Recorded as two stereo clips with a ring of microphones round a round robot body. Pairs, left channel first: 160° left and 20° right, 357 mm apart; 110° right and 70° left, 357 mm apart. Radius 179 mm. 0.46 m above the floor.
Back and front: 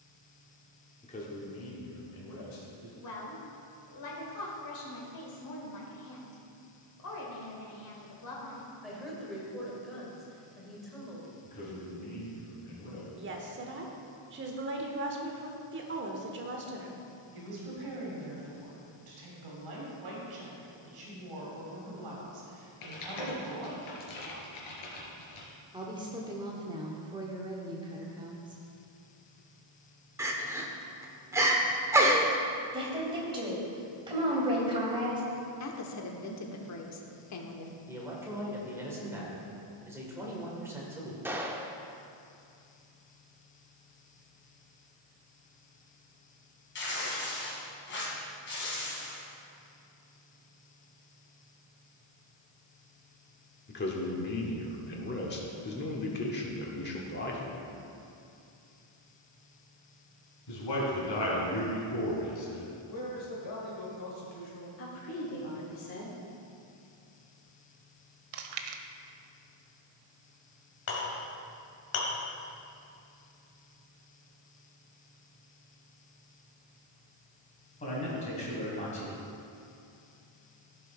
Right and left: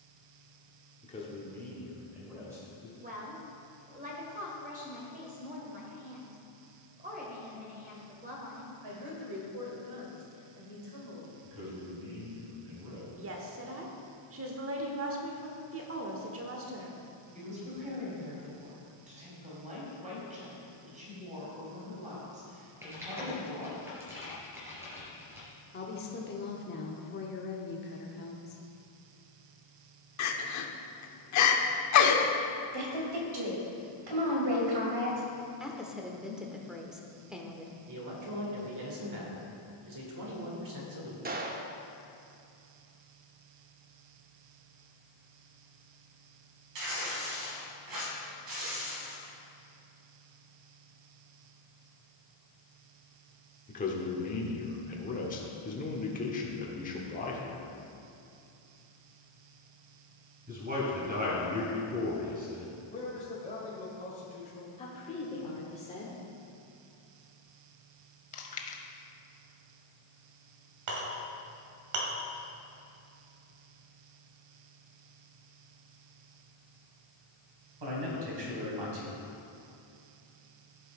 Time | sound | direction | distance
1.0 | a man speaking | 145° right | 1.3 m
3.0 | a woman speaking | 130° left | 2.5 m
8.8 | a woman speaking | 70° left | 2.5 m
11.4 | a man speaking | 90° left | 2.5 m
13.2 | a woman speaking | 25° left | 1.0 m
17.3 | a woman speaking | straight ahead | 2.5 m
22.8 | typing on a keyboard | 150° left | 2.5 m
25.7 | a woman speaking | 90° right | 1.2 m
30.2 | crying | 100° right | 0.9 m
32.7 | a woman speaking | 55° left | 2.5 m
35.6 | a woman speaking | 155° left | 1.1 m
37.9 | a man speaking | 60° left | 2 m
41.2 | a gunshot | 55° left | 0.6 m
46.8 | tearing paper | 100° left | 3 m
53.7 | a man speaking | 165° right | 1.4 m
60.5 | a man speaking | 135° left | 3.5 m
62.9 | a man speaking | straight behind | 2.5 m
64.8 | a woman speaking | 175° right | 1.4 m
68.3 | chewing | 40° right | 0.8 m
70.9 | a clink | 105° left | 1.8 m
77.8 | a man speaking | 85° left | 3 m